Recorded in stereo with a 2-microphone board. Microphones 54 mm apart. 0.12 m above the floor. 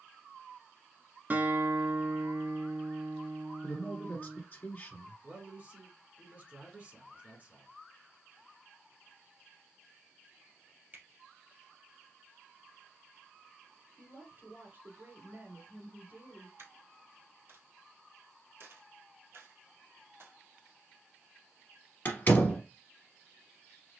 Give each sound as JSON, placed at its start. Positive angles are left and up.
{"t": 1.3, "sound": "a guitar", "side_deg": -35, "distance_m": 0.7}
{"t": 3.6, "sound": "a man speaking", "side_deg": 40, "distance_m": 2.0}
{"t": 5.2, "sound": "a man speaking", "side_deg": -25, "distance_m": 1.5}
{"t": 10.9, "sound": "a finger snap", "side_deg": -40, "distance_m": 2.0}
{"t": 14.0, "sound": "a woman speaking", "side_deg": -35, "distance_m": 2.5}
{"t": 16.6, "sound": "a dropped coin", "side_deg": -55, "distance_m": 1.4}
{"t": 22.1, "sound": "a door slam", "side_deg": 35, "distance_m": 1.7}